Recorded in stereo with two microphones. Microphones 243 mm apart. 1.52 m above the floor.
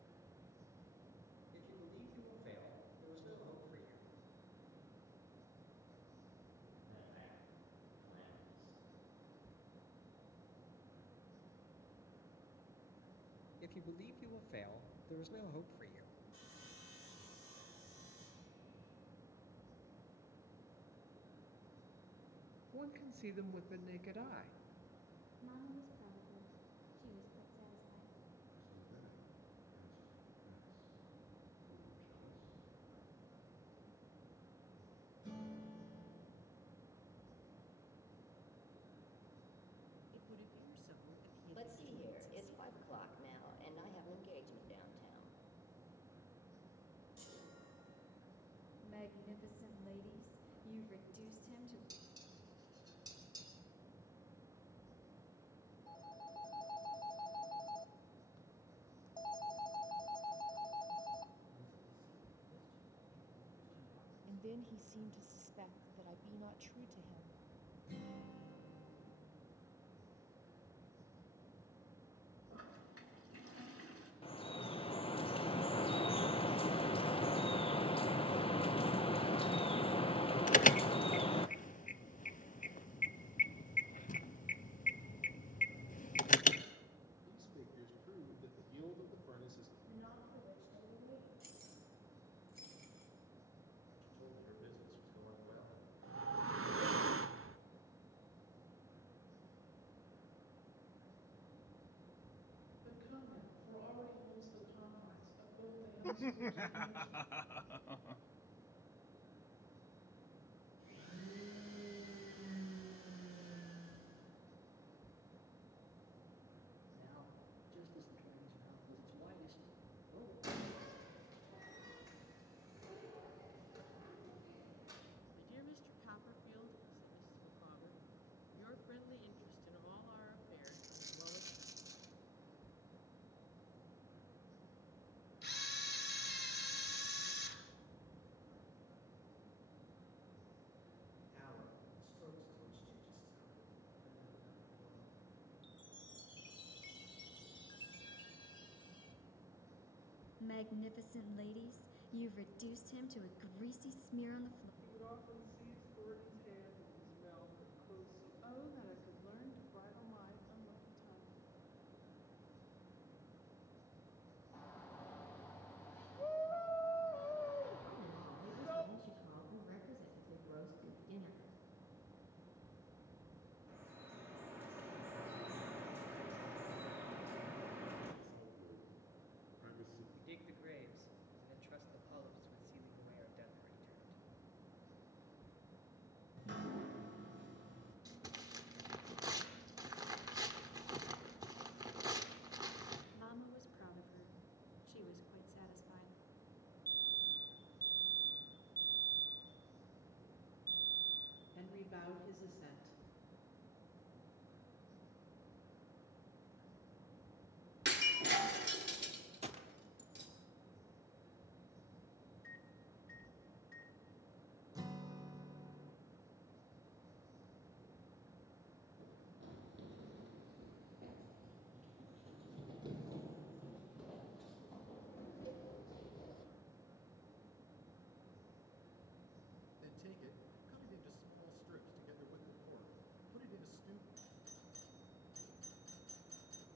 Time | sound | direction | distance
1.5 | a man speaking | 60° right (ahead or behind) | 7 m
6.9 | a man speaking | 70° right (ahead or behind) | 10 m
13.6 | a man speaking | 45° left (ahead or behind) | 0.8 m
16.3 | sawing | 70° right (ahead or behind) | 4.5 m
22.7 | a woman speaking | 45° right (ahead or behind) | 1.0 m
25.4 | a woman speaking | 30° right (ahead or behind) | 2 m
28.6 | a man speaking | 70° right (ahead or behind) | 3 m
35.2 | a guitar | 20° right (ahead or behind) | 7 m
40.1 | a woman speaking | 75° right (ahead or behind) | 1.3 m
41.5 | a woman speaking | 25° left (ahead or behind) | 2 m
47.2 | a chime | 60° right (ahead or behind) | 6.5 m
48.8 | a woman speaking | 5° right (ahead or behind) | 3.5 m
51.9 | dishes clattering | 15° right (ahead or behind) | 3.5 m
55.9 | a phone ringing | 20° left (ahead or behind) | 0.6 m
61.5 | a man speaking | 5° right (ahead or behind) | 7 m
64.3 | a woman speaking | 30° right (ahead or behind) | 0.6 m
67.9 | a guitar | 45° right (ahead or behind) | 9 m
72.5 | a toilet flushing | 80° right | 2 m
74.2 | dripping | 25° left (ahead or behind) | 0.6 m
80.5 | an alarm | 35° left (ahead or behind) | 0.5 m
87.2 | a man speaking | 20° right (ahead or behind) | 3.5 m
89.9 | a woman speaking | 50° right (ahead or behind) | 3.5 m
91.4 | keys jangling | 40° right (ahead or behind) | 5 m
94.0 | a man speaking | 85° right | 6 m
96.0 | a whoosh | 70° right (ahead or behind) | 0.6 m
102.8 | a woman speaking | 50° right (ahead or behind) | 6 m
106.0 | laughter | 10° left (ahead or behind) | 0.5 m
110.8 | a blender | 70° right (ahead or behind) | 9.5 m
117.0 | a man speaking | 45° right (ahead or behind) | 2.5 m
120.4 | a door slam | 15° right (ahead or behind) | 4 m
125.3 | a woman speaking | 75° left (ahead or behind) | 1.1 m
130.6 | a dropped coin | 15° right (ahead or behind) | 0.8 m
135.4 | a camera shutter | 45° left (ahead or behind) | 2 m
141.2 | a man speaking | 5° right (ahead or behind) | 6 m
145.6 | a chime | 20° left (ahead or behind) | 2.5 m
150.4 | a woman speaking | 60° left (ahead or behind) | 1.0 m
154.8 | a woman speaking | 5° left (ahead or behind) | 5.5 m
158.4 | a woman speaking | 20° left (ahead or behind) | 2.5 m
164.5 | a shout | 10° left (ahead or behind) | 0.9 m
167.8 | a woman speaking | 80° right | 2.5 m
173.7 | dripping | 10° right (ahead or behind) | 3 m
178.2 | a man speaking | 70° right (ahead or behind) | 4 m
180.1 | a man speaking | 50° right (ahead or behind) | 2 m
186.4 | dripping | 55° right (ahead or behind) | 1.9 m
188.1 | tearing paper | 15° right (ahead or behind) | 1.3 m
193.1 | a woman speaking | 80° left | 1.3 m
196.9 | a fire alarm | 10° left (ahead or behind) | 1.9 m
201.6 | a woman speaking | 45° left (ahead or behind) | 1.6 m
207.8 | breaking glass | 50° right (ahead or behind) | 2.5 m
209.4 | a gunshot | 30° right (ahead or behind) | 1.3 m
212.4 | a microwave | 60° left (ahead or behind) | 1.0 m
214.8 | a guitar | 15° right (ahead or behind) | 0.9 m
219.0 | running footsteps | 60° right (ahead or behind) | 3 m
225.4 | a cowbell | 20° right (ahead or behind) | 2.5 m
229.8 | a man speaking | 85° right | 1.8 m
234.2 | a doorbell | 75° right (ahead or behind) | 1.3 m